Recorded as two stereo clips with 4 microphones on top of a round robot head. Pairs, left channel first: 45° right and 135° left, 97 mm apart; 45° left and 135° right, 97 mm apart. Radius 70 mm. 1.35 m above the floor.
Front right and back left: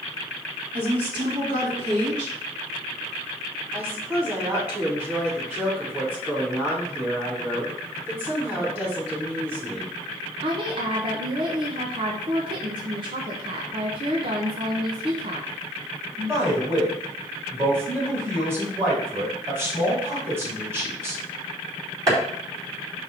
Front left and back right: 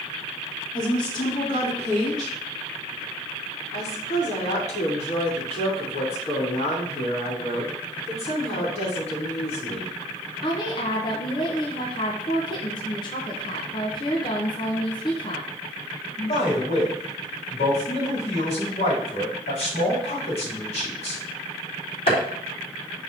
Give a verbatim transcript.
Has Miss Temple got a page? I suppose I ought to enjoy the joke of what's going on here, I wrote, but somehow it doesn't amuse me. I may add that we lately have had four kittens from the Chocolate Cat by a pure dun Siamese he cat. By the way, both Nimbleheels and Whitefoot have small pockets in their cheeks.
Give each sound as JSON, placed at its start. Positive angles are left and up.
{"t": 0.7, "sound": "a woman speaking", "azimuth_deg": 95, "distance_m": 3.0}
{"t": 3.7, "sound": "a woman speaking", "azimuth_deg": 65, "distance_m": 4.0}
{"t": 10.4, "sound": "a woman speaking", "azimuth_deg": 95, "distance_m": 1.0}
{"t": 16.2, "sound": "a man speaking", "azimuth_deg": 65, "distance_m": 3.0}
{"t": 22.1, "sound": "chopping", "azimuth_deg": 80, "distance_m": 4.0}